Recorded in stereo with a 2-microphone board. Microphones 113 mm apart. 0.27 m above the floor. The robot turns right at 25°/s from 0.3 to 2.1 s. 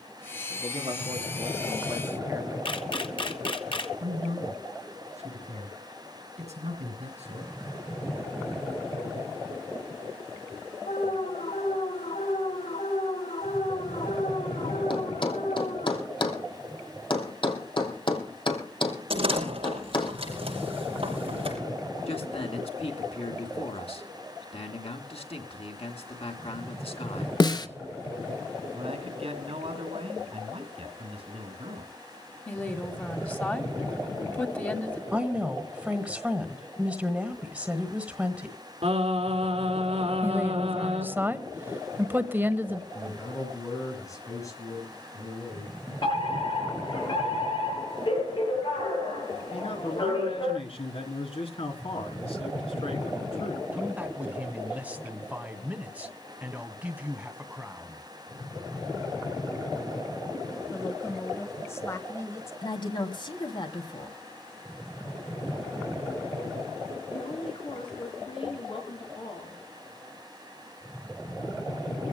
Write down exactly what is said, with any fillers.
We'll give my force a voice and I'll play some character. Oh no, she declared. It's nothing that sort. Just then its peak appeared before us, standing out distinctly against the background of the sky. When I could get no other way, I might get from this little girl. He laid over on his side, put the end of the... I know, Frank's friend, Mister Nappy, said it was twenty. Uh, he laid over on his side and put the end of the... And metal blur, his face would He had the right imagination that knows just how far the safety straight will true. Come back with him in less than five minutes, and I'll give you half a crown. The locomotive slackening its... And I did not think of that before.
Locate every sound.
0.5 s a man speaking: 70° right, 3.5 m; by 2.5 s 30° right, 3.5 m
2.6 s a camera shutter: 50° left (ahead or behind), 1.5 m
4.0 s a man speaking: 70° right (ahead or behind), 5.5 m
10.9 s an alarm: 80° left, 8 m
14.9 s a thud: 45° left (ahead or behind), 3.5 m
19.1 s a door slam: 55° right (ahead or behind), 6.5 m
22.1 s a man speaking: 60° left (ahead or behind), 2.5 m
27.4 s a snare drum: 40° left (ahead or behind), 0.8 m
28.7 s a man speaking: 65° right (ahead or behind), 2.5 m
32.5 s a woman speaking: 15° left (ahead or behind), 1.3 m
35.1 s a woman speaking: 10° right (ahead or behind), 1.5 m
38.8 s singing: 60° right (ahead or behind), 4 m
40.2 s a woman speaking: 20° right (ahead or behind), 1.0 m
42.9 s a man speaking: 30° left (ahead or behind), 8.5 m
46.0 s a fire alarm: 45° left (ahead or behind), 9 m
49.5 s a man speaking: 55° left (ahead or behind), 3.5 m
53.7 s a man speaking: 15° right (ahead or behind), 1.6 m
60.7 s a woman speaking: 25° left (ahead or behind), 1.1 m
62.6 s a woman speaking: 45° left (ahead or behind), 2 m
67.1 s a woman speaking: 50° left (ahead or behind), 4 m